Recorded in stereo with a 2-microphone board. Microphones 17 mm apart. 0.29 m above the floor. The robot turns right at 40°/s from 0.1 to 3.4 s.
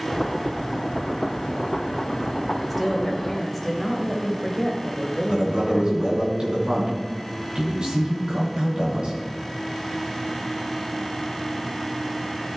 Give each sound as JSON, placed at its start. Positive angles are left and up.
{"t": 2.7, "sound": "a woman speaking", "side_deg": -5, "distance_m": 1.1}
{"t": 5.3, "sound": "a man speaking", "side_deg": -60, "distance_m": 2.5}